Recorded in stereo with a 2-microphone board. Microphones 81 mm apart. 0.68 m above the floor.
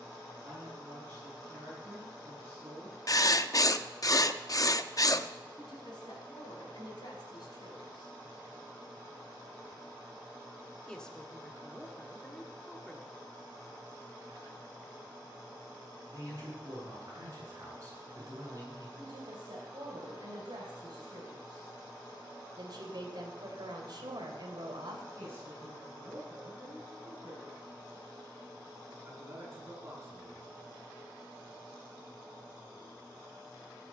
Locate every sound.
0.4 s a woman speaking: 35° right (ahead or behind), 8.5 m
3.1 s writing: 45° left (ahead or behind), 0.6 m
5.6 s a woman speaking: 55° left (ahead or behind), 5.5 m
10.9 s a woman speaking: 10° left (ahead or behind), 1.8 m
16.1 s a man speaking: 40° right (ahead or behind), 9 m
19.0 s a woman speaking: 60° right (ahead or behind), 3 m
22.6 s a woman speaking: 60° right (ahead or behind), 2.5 m
25.1 s a woman speaking: 30° right (ahead or behind), 6 m
29.0 s a man speaking: 30° right (ahead or behind), 7 m